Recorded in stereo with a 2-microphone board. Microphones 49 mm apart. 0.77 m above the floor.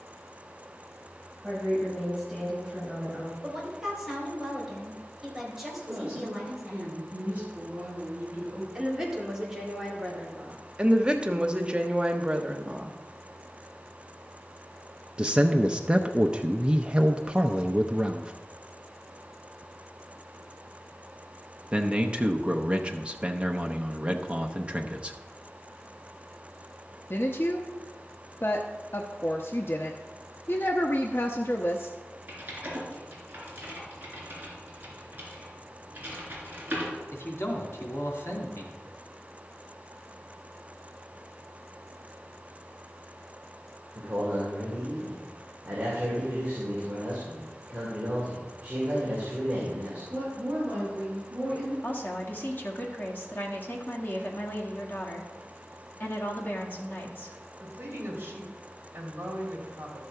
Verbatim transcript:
Marguerite remained standing for a moment off. But what if it got sounding well again? He led just as easy a life as Anna. And the victim was a genuine brother-in-law. And the victim was a genuine brother-in-law. Descending a step or two, he held parley with Ralph. Then they too grow rich and spend their money on red cloth and trinkets. Didn't you? But, of course, you didn't. You never read passenger lists. If you don't, you will offend me. Hold on, Randy. I'd after introducing me to her husband, Count Rinaldi. She invited us to remain, yes. What more likely, more in... Also, I beseech your good grace that I may take my leave at my lady your daughter, and at all the barons and knights. The bleating of sheep and lowing of cattle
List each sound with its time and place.
1.4 s a woman speaking: 5° right (ahead or behind), 4.5 m
3.4 s a woman speaking: 10° right (ahead or behind), 3.5 m
5.9 s a woman speaking: 25° right (ahead or behind), 5.5 m
8.8 s a woman speaking: 15° right (ahead or behind), 2.5 m
10.8 s a woman speaking: 20° right (ahead or behind), 1.0 m
15.2 s a man speaking: 15° right (ahead or behind), 0.5 m
21.7 s a man speaking: 20° right (ahead or behind), 0.7 m
27.1 s a woman speaking: 50° left (ahead or behind), 0.7 m
32.3 s typing on a keyboard: 35° right (ahead or behind), 3 m
37.1 s a man speaking: 55° left (ahead or behind), 2 m
44.0 s a man speaking: 30° right (ahead or behind), 2.5 m
50.1 s a woman speaking: 40° right (ahead or behind), 5.5 m
51.8 s a woman speaking: 35° left (ahead or behind), 1.8 m
57.6 s a woman speaking: 45° right (ahead or behind), 3.5 m